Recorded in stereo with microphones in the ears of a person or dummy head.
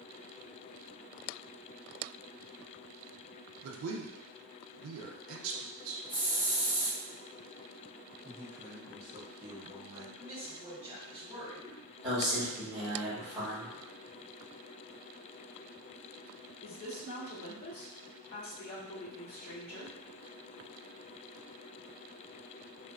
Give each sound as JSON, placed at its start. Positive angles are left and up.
{"t": 3.6, "sound": "a man speaking", "side_deg": -80, "distance_m": 0.6}
{"t": 6.1, "sound": "a hiss", "side_deg": 10, "distance_m": 1.1}
{"t": 8.2, "sound": "a man speaking", "side_deg": -25, "distance_m": 0.9}
{"t": 10.2, "sound": "a woman speaking", "side_deg": -25, "distance_m": 1.6}
{"t": 12.0, "sound": "a man speaking", "side_deg": -5, "distance_m": 1.3}
{"t": 16.6, "sound": "a woman speaking", "side_deg": 50, "distance_m": 0.7}